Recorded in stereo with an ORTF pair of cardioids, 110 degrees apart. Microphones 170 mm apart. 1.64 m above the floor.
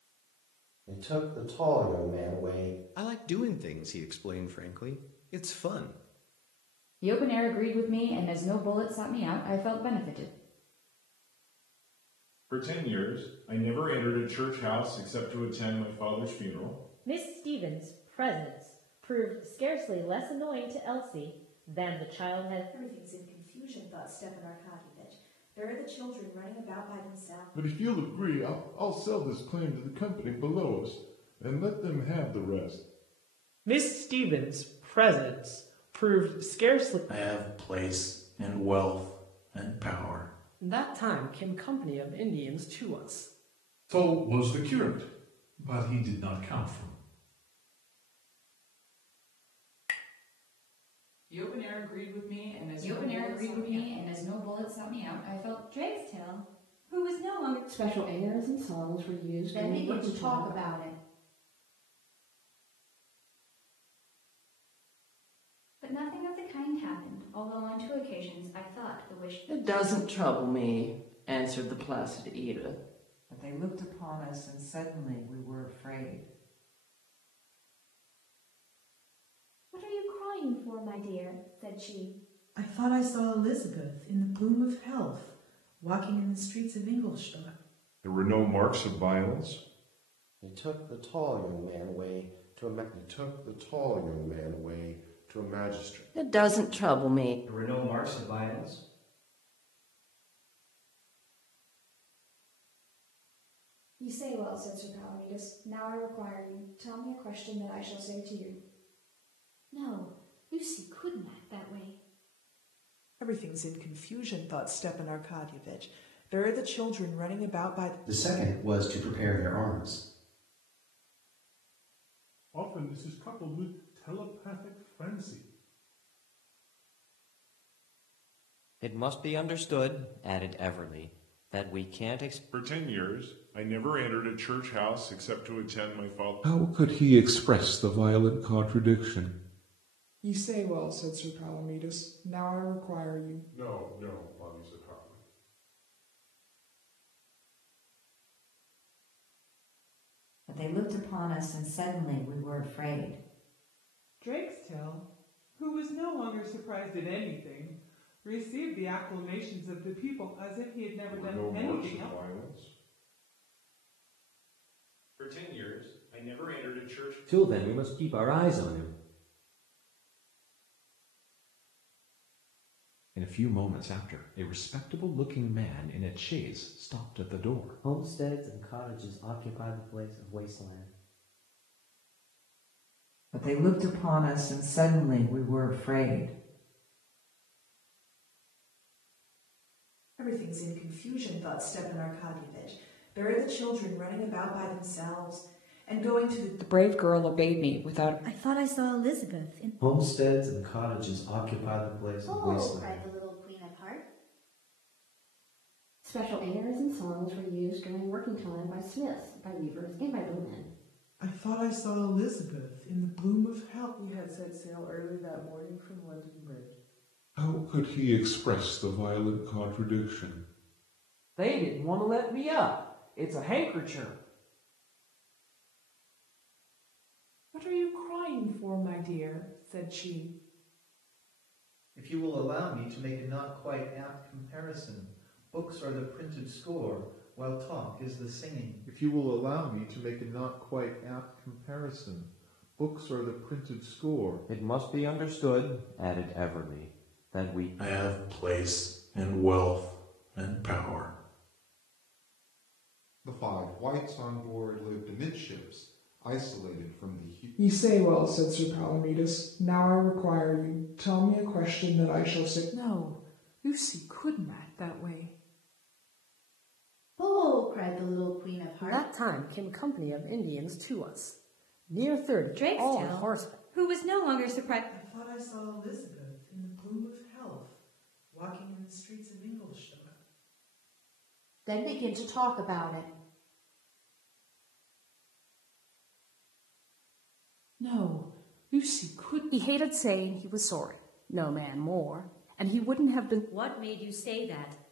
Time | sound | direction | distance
0.9 | a man speaking | 30° right | 3 m
3.0 | a man speaking | 55° left | 0.7 m
7.0 | a woman speaking | 40° left | 1.0 m
12.5 | a man speaking | 25° left | 1.9 m
17.1 | a woman speaking | 35° right | 0.8 m
22.7 | a woman speaking | 55° left | 3 m
27.6 | a man speaking | 35° left | 1.0 m
33.7 | a woman speaking | 45° right | 1.0 m
37.1 | a man speaking | straight ahead | 2 m
40.6 | a man speaking | 70° right | 1.1 m
43.9 | a man speaking | 65° right | 2.5 m
49.9 | tapping | 40° left | 0.7 m
51.3 | a woman speaking | 60° left | 4 m
52.8 | a woman speaking | 55° left | 3.5 m
55.7 | a woman speaking | 30° right | 3 m
57.7 | a woman speaking | 55° right | 2 m
59.5 | a woman speaking | 55° right | 1.6 m
65.8 | a woman speaking | 50° left | 3 m
69.5 | a woman speaking | straight ahead | 1.9 m
73.3 | a woman speaking | straight ahead | 2.5 m
79.7 | a woman speaking | 5° left | 2 m
82.6 | a woman speaking | 65° right | 2.0 m
88.0 | a man speaking | 60° right | 1.2 m
90.4 | a man speaking | 30° right | 1.3 m
92.9 | a man speaking | 65° right | 1.4 m
96.2 | a woman speaking | straight ahead | 0.7 m
97.5 | a man speaking | 65° left | 3.5 m
104.0 | a woman speaking | 50° right | 2 m
109.7 | a woman speaking | 30° right | 1.8 m
113.2 | a woman speaking | 40° left | 0.9 m
118.1 | a man speaking | 30° right | 3 m
122.5 | a man speaking | 30° left | 1.4 m
128.8 | a man speaking | 40° left | 0.6 m
132.5 | a man speaking | 60° right | 0.9 m
136.4 | a man speaking | 30° right | 0.6 m
140.2 | a woman speaking | 50° right | 1.3 m
143.5 | a man speaking | 50° left | 3 m
150.5 | a woman speaking | 40° left | 2 m
154.2 | a woman speaking | 35° left | 1.3 m
161.1 | a man speaking | 55° left | 2.5 m
165.2 | a man speaking | 65° left | 3.5 m
167.3 | a man speaking | 70° right | 0.8 m
173.2 | a man speaking | 65° left | 0.6 m
177.8 | a man speaking | 30° left | 1.0 m
183.3 | a woman speaking | 15° left | 1.8 m
190.2 | a woman speaking | 60° left | 3.5 m
196.6 | a woman speaking | 35° left | 0.8 m
198.2 | a woman speaking | 55° right | 0.8 m
199.8 | a man speaking | 50° left | 1.6 m
202.3 | a woman speaking | 15° right | 2.5 m
206.0 | a woman speaking | 25° right | 2.5 m
211.2 | a woman speaking | 50° left | 1.4 m
214.0 | a woman speaking | 20° left | 2 m
217.4 | a man speaking | 40° left | 1.4 m
221.4 | a woman speaking | 10° right | 1.2 m
227.5 | a woman speaking | 70° right | 1.6 m
232.0 | a man speaking | 15° right | 2.5 m
238.9 | a man speaking | 20° right | 0.8 m
244.5 | a man speaking | 20° left | 0.7 m
247.8 | a man speaking | straight ahead | 2 m
253.2 | a man speaking | 50° left | 1.6 m
257.6 | a woman speaking | 60° left | 1.2 m
262.7 | a woman speaking | 20° left | 1.0 m
267.2 | a woman speaking | 55° left | 1.2 m
268.8 | a man speaking | 20° right | 0.7 m
272.6 | a woman speaking | 60° right | 1.0 m
274.9 | a woman speaking | 55° left | 3.5 m
281.7 | a woman speaking | 20° right | 1.4 m
287.8 | a woman speaking | 40° right | 1.0 m
289.5 | a woman speaking | 20° right | 0.6 m
293.5 | a woman speaking | 65° left | 1.1 m